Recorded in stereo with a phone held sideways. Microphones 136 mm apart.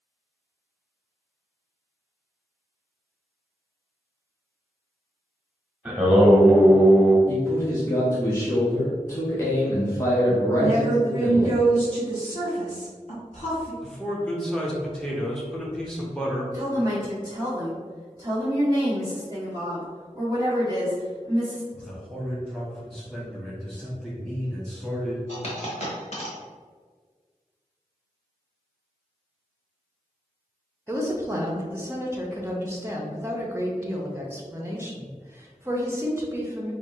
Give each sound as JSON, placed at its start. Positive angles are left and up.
{"t": 5.8, "sound": "singing", "side_deg": -10, "distance_m": 0.9}
{"t": 7.3, "sound": "a man speaking", "side_deg": 20, "distance_m": 0.8}
{"t": 10.6, "sound": "a woman speaking", "side_deg": 55, "distance_m": 1.4}
{"t": 13.8, "sound": "a man speaking", "side_deg": 5, "distance_m": 0.9}
{"t": 16.5, "sound": "a woman speaking", "side_deg": -25, "distance_m": 1.1}
{"t": 21.7, "sound": "a man speaking", "side_deg": 5, "distance_m": 1.3}
{"t": 25.3, "sound": "a dropped coin", "side_deg": 50, "distance_m": 1.1}
{"t": 30.9, "sound": "a woman speaking", "side_deg": -20, "distance_m": 0.7}